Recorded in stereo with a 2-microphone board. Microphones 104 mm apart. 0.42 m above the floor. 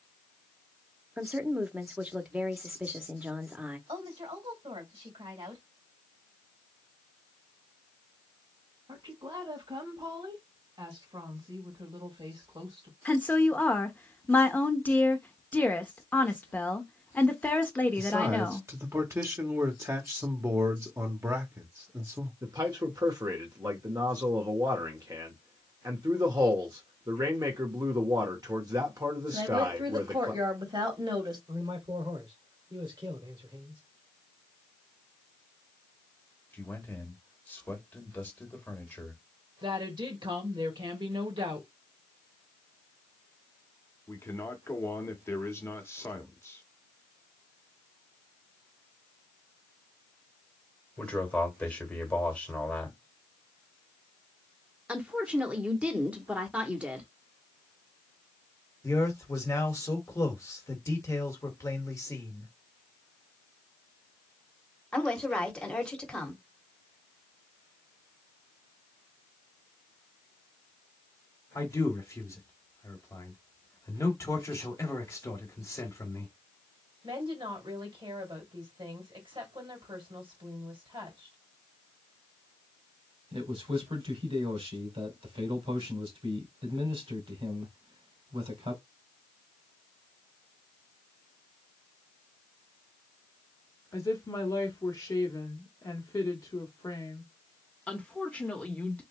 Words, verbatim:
From certain movements which looked very suspicious in John's eye. "Oh, Mister Oglethorpe," she cried out. "Aren't you glad I've come, Polly?" asked Phronsie, with her little face close to... "And so you are, my own dear, dearest, honest Belle, and the fairest lady Besides, that I know." To the partition were attached some boards on brackets, and so the pipes were perforated like the nozzle of a watering can, and through the holes the rainmaker blew the water towards that part of the sky. I went through the, the courtyard cl- without notice. Only my poor horse. He was killed, answered Haynes. She went in, swept and dusted the furniture. That it did come, there can be no doubt. We cannot go on if there is not silence. Woodrow thought they should be abolished and all that. Unfortunately you didn't, but I thought you did. The earth was now so close that details were plainly seen. I'm going to write and urge her to come. I do refuse it, I replied, and no torture shall ever extort a consent from me. Men did not really care about these things, except when their personal spleen was touched. It was whispered to Hideyoshi that the fatal potion was to be administered to him with a cup. As if my life were shaven and fitted to a frame. Unfortunately, you... D-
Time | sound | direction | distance
1.2 | a woman speaking | 15° right (ahead or behind) | 0.8 m
3.9 | a woman speaking | 60° right (ahead or behind) | 2 m
8.9 | a woman speaking | 50° right (ahead or behind) | 1.9 m
13.1 | a woman speaking | 20° left (ahead or behind) | 0.9 m
18.0 | a man speaking | 25° right (ahead or behind) | 0.9 m
22.4 | a man speaking | 35° right (ahead or behind) | 1.0 m
29.3 | a woman speaking | 45° right (ahead or behind) | 2.0 m
31.5 | a man speaking | 40° right (ahead or behind) | 1.3 m
36.5 | a man speaking | 20° left (ahead or behind) | 1.8 m
39.6 | a woman speaking | 50° right (ahead or behind) | 1.5 m
44.1 | a man speaking | 25° left (ahead or behind) | 1.1 m
51.0 | a man speaking | 10° left (ahead or behind) | 1.9 m
54.9 | a woman speaking | 10° right (ahead or behind) | 1.0 m
58.8 | a man speaking | 30° left (ahead or behind) | 1.4 m
64.9 | a woman speaking | 10° left (ahead or behind) | 1.7 m
71.5 | a man speaking | 30° left (ahead or behind) | 1.5 m
77.0 | a woman speaking | 50° right (ahead or behind) | 2.5 m
83.3 | a man speaking | 65° right (ahead or behind) | 2 m
93.9 | a woman speaking | 35° left (ahead or behind) | 0.9 m
97.9 | a woman speaking | 15° left (ahead or behind) | 1.3 m